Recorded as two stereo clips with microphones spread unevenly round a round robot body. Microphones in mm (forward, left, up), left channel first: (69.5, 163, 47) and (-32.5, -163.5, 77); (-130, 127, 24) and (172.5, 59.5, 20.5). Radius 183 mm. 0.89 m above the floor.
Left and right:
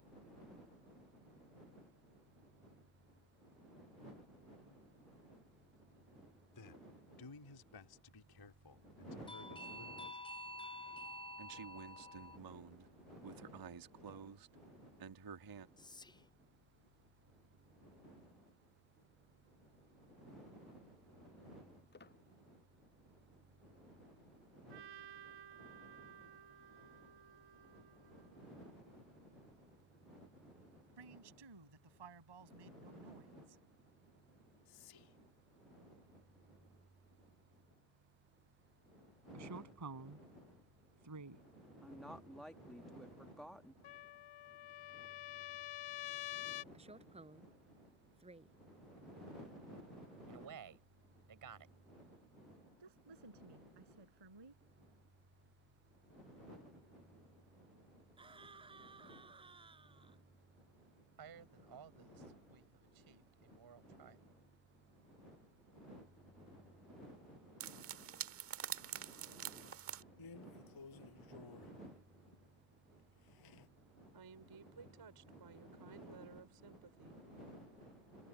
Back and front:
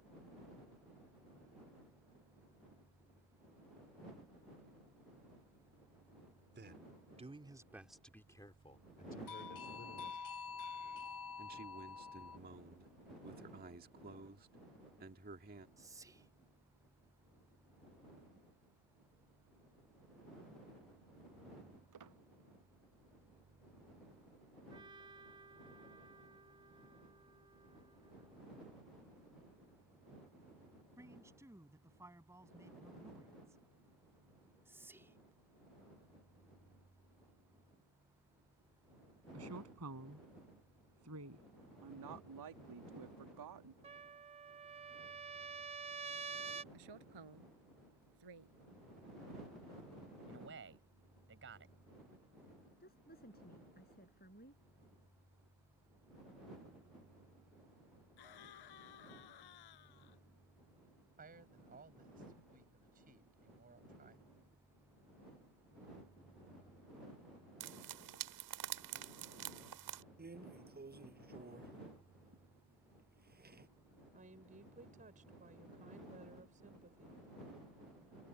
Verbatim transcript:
Then, doing his best to be careful and to hurt as little as... And she winced and moaned, with her eyes closed and her hands... See. Range two that the fireballs made no noise. See. A short poem. Three. I'm not likely to have forgotten. A short poem. Three. In a way, they got it. Just listen to me, I said firmly. Higher than all this, we have achieved a moral triumph. And closing his drawer. I am deeply touched by your kind letter of sympathy.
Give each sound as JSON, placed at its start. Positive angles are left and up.
{"t": 6.5, "sound": "a man speaking", "azimuth_deg": 40}
{"t": 9.3, "sound": "a doorbell", "azimuth_deg": 150}
{"t": 11.4, "sound": "a man speaking", "azimuth_deg": -80}
{"t": 15.8, "sound": "whispering", "azimuth_deg": 45}
{"t": 21.9, "sound": "a squeak", "azimuth_deg": 10}
{"t": 24.7, "sound": "a trumpet", "azimuth_deg": -90}
{"t": 31.0, "sound": "a man speaking", "azimuth_deg": -95}
{"t": 34.6, "sound": "whispering", "azimuth_deg": 70}
{"t": 39.3, "sound": "a woman speaking", "azimuth_deg": -65}
{"t": 41.8, "sound": "a woman speaking", "azimuth_deg": -15}
{"t": 43.8, "sound": "a trumpet", "azimuth_deg": 60}
{"t": 46.7, "sound": "a woman speaking", "azimuth_deg": -35}
{"t": 50.3, "sound": "a man speaking", "azimuth_deg": -75}
{"t": 52.8, "sound": "a woman speaking", "azimuth_deg": -125}
{"t": 58.2, "sound": "a scream", "azimuth_deg": 175}
{"t": 61.2, "sound": "a man speaking", "azimuth_deg": -80}
{"t": 67.6, "sound": "frying", "azimuth_deg": -55}
{"t": 70.2, "sound": "a drawer", "azimuth_deg": 45}
{"t": 74.1, "sound": "a woman speaking", "azimuth_deg": -85}